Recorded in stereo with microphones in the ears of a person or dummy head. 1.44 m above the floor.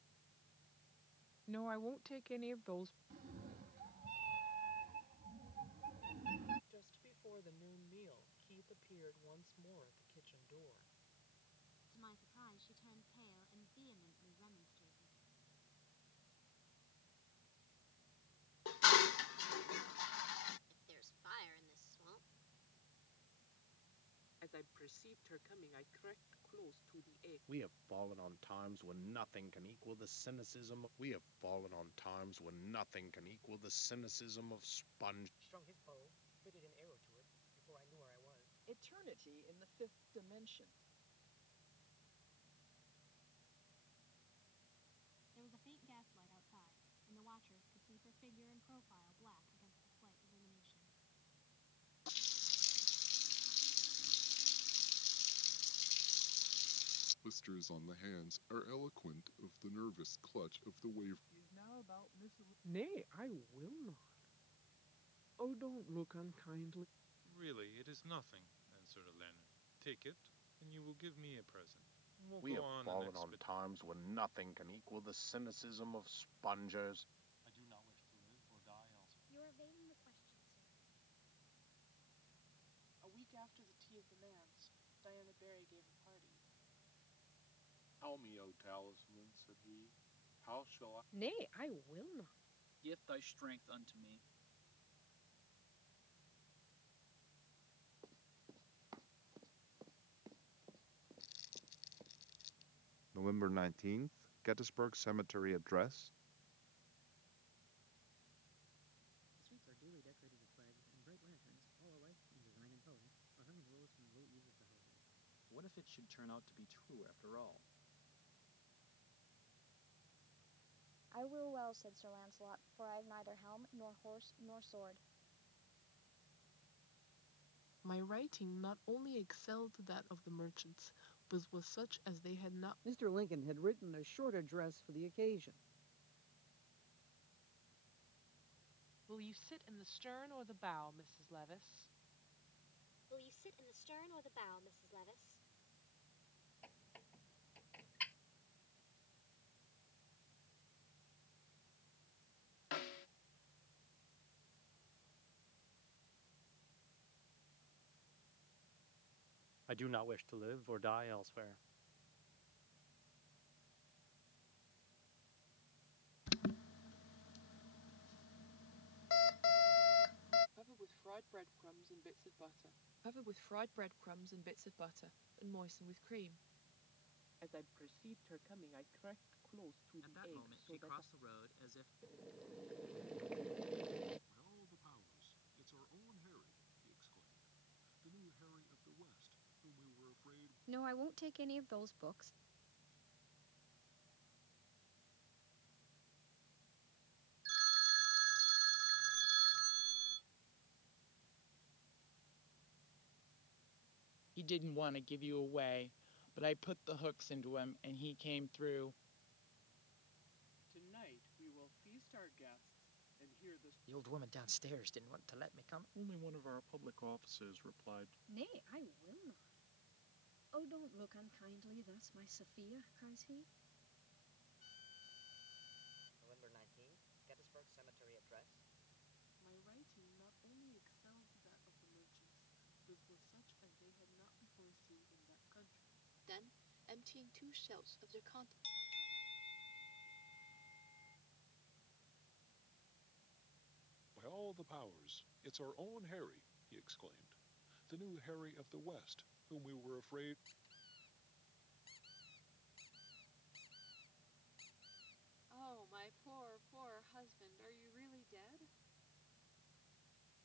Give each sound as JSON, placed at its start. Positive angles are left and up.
{"t": 1.5, "sound": "a woman speaking", "side_deg": 5}
{"t": 3.1, "sound": "a cat meowing", "side_deg": -50}
{"t": 6.7, "sound": "a woman speaking", "side_deg": 40}
{"t": 11.9, "sound": "a woman speaking", "side_deg": 25}
{"t": 18.6, "sound": "dishes clattering", "side_deg": 70}
{"t": 20.7, "sound": "a woman speaking", "side_deg": -90}
{"t": 24.4, "sound": "a woman speaking", "side_deg": 55}
{"t": 27.5, "sound": "a man speaking", "side_deg": -50}
{"t": 31.0, "sound": "a man speaking", "side_deg": 50}
{"t": 35.4, "sound": "a man speaking", "side_deg": 0}
{"t": 38.7, "sound": "a woman speaking", "side_deg": -40}
{"t": 45.4, "sound": "a woman speaking", "side_deg": 0}
{"t": 52.1, "sound": "a running tap", "side_deg": 65}
{"t": 57.2, "sound": "a man speaking", "side_deg": 60}
{"t": 61.3, "sound": "a woman speaking", "side_deg": 50}
{"t": 62.6, "sound": "a woman speaking", "side_deg": -10}
{"t": 67.2, "sound": "a man speaking", "side_deg": -75}
{"t": 72.4, "sound": "a man speaking", "side_deg": -25}
{"t": 77.4, "sound": "a man speaking", "side_deg": -30}
{"t": 79.3, "sound": "a woman speaking", "side_deg": 50}
{"t": 83.0, "sound": "a woman speaking", "side_deg": -25}
{"t": 88.0, "sound": "a man speaking", "side_deg": 15}
{"t": 91.1, "sound": "a woman speaking", "side_deg": 10}
{"t": 92.8, "sound": "a man speaking", "side_deg": -65}
{"t": 98.0, "sound": "running footsteps", "side_deg": -20}
{"t": 101.2, "sound": "crumpling", "side_deg": 70}
{"t": 103.1, "sound": "a man speaking", "side_deg": -55}
{"t": 109.4, "sound": "a man speaking", "side_deg": -90}
{"t": 115.5, "sound": "a man speaking", "side_deg": 75}
{"t": 121.1, "sound": "a woman speaking", "side_deg": -20}
{"t": 127.8, "sound": "a woman speaking", "side_deg": 85}
{"t": 132.8, "sound": "a man speaking", "side_deg": -50}
{"t": 139.1, "sound": "a woman speaking", "side_deg": -5}
{"t": 143.1, "sound": "a woman speaking", "side_deg": 35}
{"t": 146.6, "sound": "a squeak", "side_deg": 5}
{"t": 152.7, "sound": "a snare drum", "side_deg": 45}
{"t": 159.7, "sound": "a man speaking", "side_deg": -45}
{"t": 166.3, "sound": "an alarm", "side_deg": 75}
{"t": 170.6, "sound": "a woman speaking", "side_deg": -5}
{"t": 173.0, "sound": "a woman speaking", "side_deg": -55}
{"t": 177.4, "sound": "a woman speaking", "side_deg": -5}
{"t": 180.0, "sound": "a man speaking", "side_deg": 70}
{"t": 182.0, "sound": "boiling", "side_deg": -5}
{"t": 184.3, "sound": "a man speaking", "side_deg": -85}
{"t": 190.7, "sound": "a woman speaking", "side_deg": -75}
{"t": 197.4, "sound": "a phone ringing", "side_deg": -70}
{"t": 204.4, "sound": "a woman speaking", "side_deg": 40}
{"t": 210.7, "sound": "a woman speaking", "side_deg": 45}
{"t": 213.9, "sound": "a man speaking", "side_deg": -80}
{"t": 215.9, "sound": "a man speaking", "side_deg": -85}
{"t": 218.3, "sound": "a woman speaking", "side_deg": -85}
{"t": 224.6, "sound": "a trumpet", "side_deg": 40}
{"t": 226.2, "sound": "a man speaking", "side_deg": -40}
{"t": 229.4, "sound": "a woman speaking", "side_deg": 85}
{"t": 236.3, "sound": "a woman speaking", "side_deg": -55}
{"t": 238.6, "sound": "a bell", "side_deg": 30}
{"t": 244.2, "sound": "a man speaking", "side_deg": -5}
{"t": 250.4, "sound": "a squeak", "side_deg": 25}
{"t": 255.5, "sound": "a woman speaking", "side_deg": -10}